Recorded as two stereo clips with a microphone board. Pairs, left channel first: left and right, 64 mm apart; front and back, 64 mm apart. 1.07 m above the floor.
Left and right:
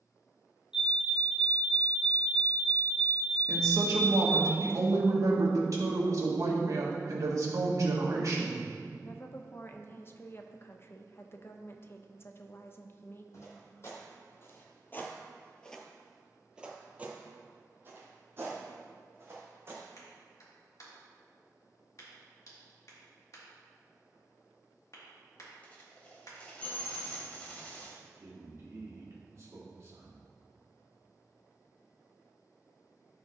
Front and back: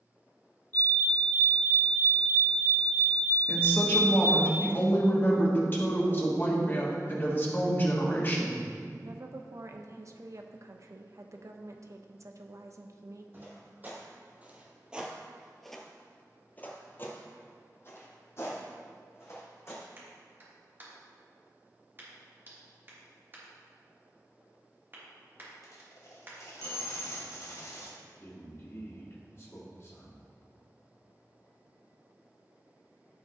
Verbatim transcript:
In such a moment he only remembered that Toto was a white man and of his own generation. Never before in the history of the country had the government taken such a wise and humane view. Indeed, spoke the son.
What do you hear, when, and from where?
0.7 s a fire alarm: 20° right, 1.1 m
3.5 s a woman speaking: 60° right, 1.8 m
9.0 s a woman speaking: 140° left, 0.7 m
13.3 s footsteps: 125° left, 2 m; by 19.8 s 45° right, 3 m
20.0 s a clap: 120° left, 1.9 m
25.6 s a dropped coin: 25° left, 1.6 m
28.2 s a man speaking: 50° right, 1.8 m